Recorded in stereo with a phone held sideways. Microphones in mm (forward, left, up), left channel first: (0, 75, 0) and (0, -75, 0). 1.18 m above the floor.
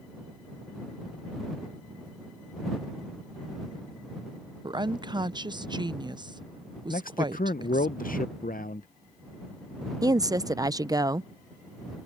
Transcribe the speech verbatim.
Her unconscious genius was Next, quite the current whirled the ship round. He insisted I should go.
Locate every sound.
4.6 s a woman speaking: 30° right (ahead or behind)
6.9 s a man speaking: 65° left (ahead or behind)
10.0 s a woman speaking: 25° right (ahead or behind)